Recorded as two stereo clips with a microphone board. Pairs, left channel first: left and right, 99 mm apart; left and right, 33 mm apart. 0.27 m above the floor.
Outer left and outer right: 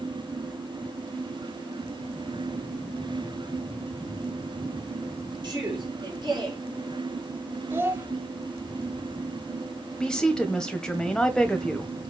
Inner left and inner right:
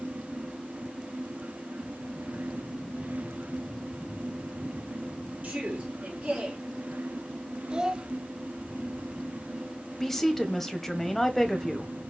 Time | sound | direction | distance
5.4 | a man speaking | 45° right (ahead or behind) | 4 m
7.7 | a child speaking | 20° right (ahead or behind) | 0.7 m
10.0 | a woman speaking | 5° left (ahead or behind) | 1.4 m